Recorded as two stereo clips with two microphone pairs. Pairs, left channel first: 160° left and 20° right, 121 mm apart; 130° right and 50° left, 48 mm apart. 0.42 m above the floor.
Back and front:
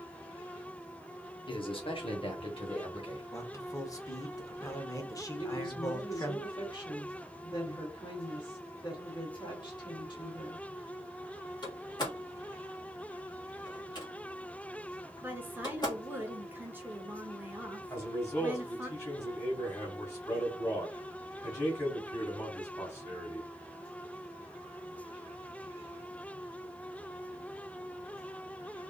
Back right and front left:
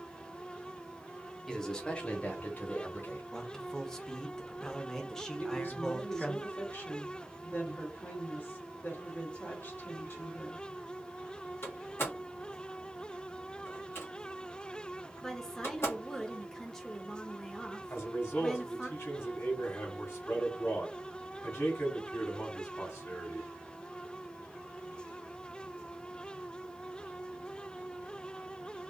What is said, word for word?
It is especially adapted to the applicant. Walk to full speed, the propeller made the sheet iron more tremble. affection than her kindness that had attached him to her. By the side of a wood in the country a long way off. As a result, the teachings of Abraham were spread abroad, and Jacob appeared among his posterity.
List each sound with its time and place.
1.5 s a man speaking: 145° left, 1.0 m; by 3.2 s 165° right, 1.6 m
3.3 s a man speaking: 160° left, 0.9 m
5.4 s a woman speaking: 160° right, 2 m
11.6 s a door slam: 150° right, 1.8 m
15.2 s a woman speaking: 55° right, 0.8 m
17.9 s a man speaking: 140° right, 2.5 m